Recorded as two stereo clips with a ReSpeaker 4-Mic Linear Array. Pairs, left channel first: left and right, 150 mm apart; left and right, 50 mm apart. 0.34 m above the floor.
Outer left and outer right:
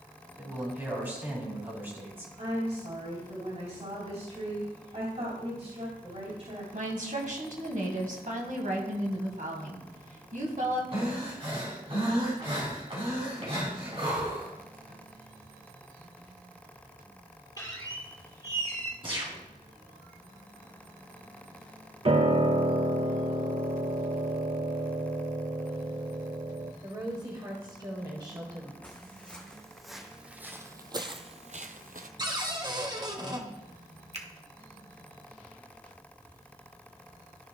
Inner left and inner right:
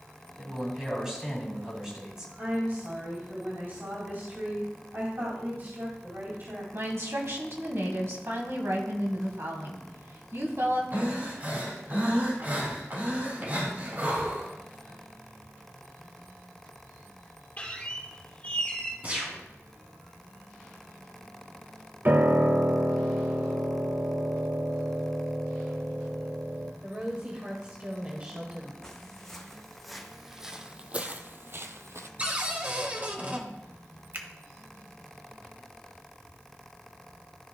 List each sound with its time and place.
0.4 s a man speaking: 15° right (ahead or behind), 3 m
2.4 s a woman speaking: 55° right (ahead or behind), 3 m
6.7 s a woman speaking: 60° right (ahead or behind), 1.8 m
10.9 s breathing: 40° right (ahead or behind), 3.5 m
17.6 s a squeak: 25° left (ahead or behind), 3.5 m
19.0 s a gunshot: 35° right (ahead or behind), 2.5 m
22.1 s a piano: 40° right (ahead or behind), 0.5 m
26.8 s a woman speaking: 30° right (ahead or behind), 1.2 m
28.8 s footsteps: 10° left (ahead or behind), 1.5 m; by 32.1 s 70° right (ahead or behind), 0.7 m
32.2 s a cupboard door: 30° right (ahead or behind), 1.0 m
34.1 s a finger snap: 45° right (ahead or behind), 1.1 m